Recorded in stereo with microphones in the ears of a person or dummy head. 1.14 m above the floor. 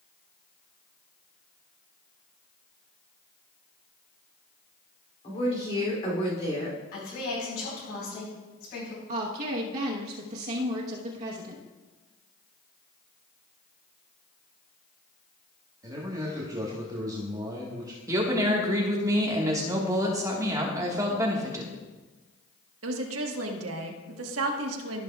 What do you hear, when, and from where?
5.2 s a woman speaking: 35° left (ahead or behind), 3 m
6.9 s a woman speaking: 60° left (ahead or behind), 4 m
9.1 s a woman speaking: 50° right (ahead or behind), 1.0 m
15.8 s a man speaking: 20° right (ahead or behind), 1.3 m
18.1 s a woman speaking: 15° right (ahead or behind), 1.4 m
22.8 s a woman speaking: 80° right, 1.2 m